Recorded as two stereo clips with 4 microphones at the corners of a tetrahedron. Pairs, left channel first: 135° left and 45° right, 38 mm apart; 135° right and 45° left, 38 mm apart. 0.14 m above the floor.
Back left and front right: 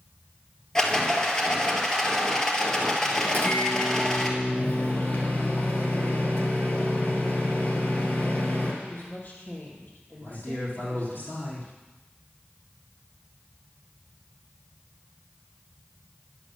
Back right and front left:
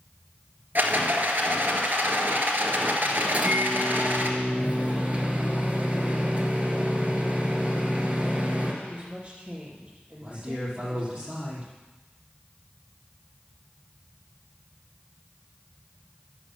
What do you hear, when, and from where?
0.8 s a rattle: 60° left, 1.7 m
3.3 s a microwave: 95° left, 2 m
8.8 s a woman speaking: 100° left, 4.5 m
10.2 s a man speaking: 105° left, 5.5 m